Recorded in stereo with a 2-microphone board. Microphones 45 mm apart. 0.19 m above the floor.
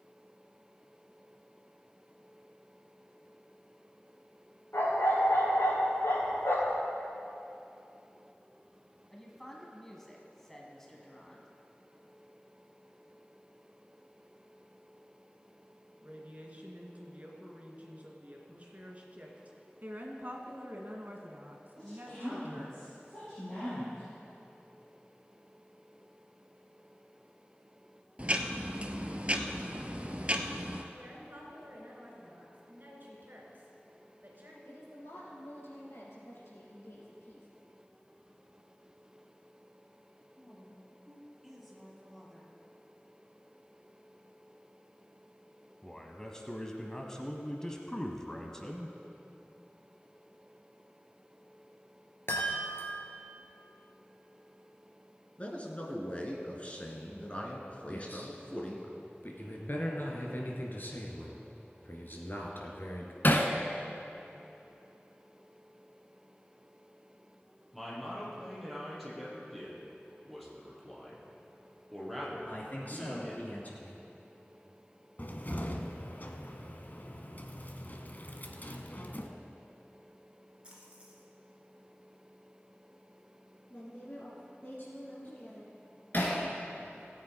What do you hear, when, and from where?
4.7 s a dog barking: 90° left, 4.5 m
9.1 s a woman speaking: 10° left (ahead or behind), 1.4 m
16.0 s a woman speaking: 35° right (ahead or behind), 2.5 m
19.8 s a woman speaking: 45° right (ahead or behind), 1.9 m
21.8 s a woman speaking: 10° left (ahead or behind), 5.5 m
28.2 s ticking: 30° right (ahead or behind), 0.8 m
30.9 s a woman speaking: 45° right (ahead or behind), 3 m
34.6 s a woman speaking: 75° left (ahead or behind), 5 m
40.4 s a woman speaking: centre (ahead or behind), 4 m
45.8 s a man speaking: 15° left (ahead or behind), 1.0 m
52.3 s a chime: 65° left (ahead or behind), 2 m
55.4 s a man speaking: 30° left (ahead or behind), 2 m
57.9 s a man speaking: 50° left (ahead or behind), 2.5 m
63.2 s hammering: 50° left (ahead or behind), 1.0 m
67.7 s a man speaking: centre (ahead or behind), 4.5 m
72.5 s a man speaking: 40° left (ahead or behind), 3 m
75.2 s a cupboard door: 45° left (ahead or behind), 1.0 m
80.6 s a splash: 25° right (ahead or behind), 3 m
83.7 s a woman speaking: 55° left (ahead or behind), 2.5 m
86.1 s hammering: 50° left (ahead or behind), 3 m